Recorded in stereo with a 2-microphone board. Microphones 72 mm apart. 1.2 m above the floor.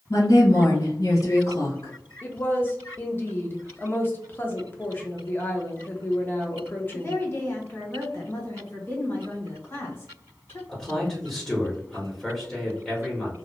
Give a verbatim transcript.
Monday morn, near three o'clock. It was, indeed, a most pleasant portion of the island that we were now approaching. The very day after I wrote that Mother had forbidden my going to the class. Apply to the steward on the first day of every month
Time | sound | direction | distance
0.1 | a woman speaking | 55° left (ahead or behind) | 1.8 m
2.2 | a woman speaking | 30° left (ahead or behind) | 0.6 m
6.9 | a woman speaking | 40° left (ahead or behind) | 1.1 m
10.7 | a man speaking | 10° left (ahead or behind) | 0.7 m